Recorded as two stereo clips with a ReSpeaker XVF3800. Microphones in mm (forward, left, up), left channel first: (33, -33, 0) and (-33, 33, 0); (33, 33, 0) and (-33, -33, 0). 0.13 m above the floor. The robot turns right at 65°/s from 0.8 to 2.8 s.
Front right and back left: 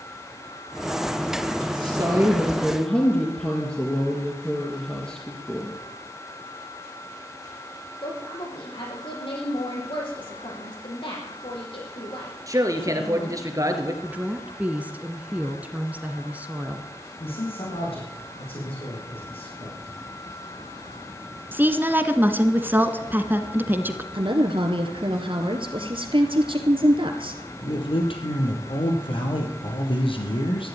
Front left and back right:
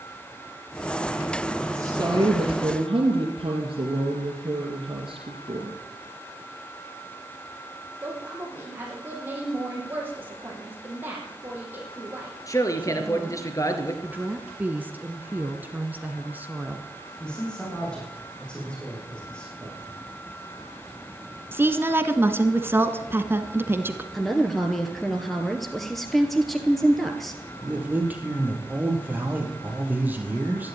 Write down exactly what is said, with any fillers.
Sally has been a hundred times alone with her in the house before. You'll probably have a good many more and worse disappointments than that before you get through life. Surely you can't afford to disregard the... The draft beast in the field turns the heavy soil. He sees some object that's in his way because he's sweating. Season a leg of mutton with salt, pepper, and a pinch of... Another hobby of Colonel Howard's was his fancy chickens and ducks. You lived here in the old valley all these years?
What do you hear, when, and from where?
1.8 s a woman speaking: 175° left, 3 m; by 5.8 s 115° right, 3 m
8.0 s a woman speaking: 65° right, 6 m
12.5 s a man speaking: 90° left, 2 m
14.0 s a woman speaking: 175° right, 1.2 m
17.2 s a man speaking: 35° right, 6 m
21.5 s a woman speaking: 175° right, 1.2 m
24.1 s a woman speaking: 135° left, 2 m
27.6 s a man speaking: 65° right, 3.5 m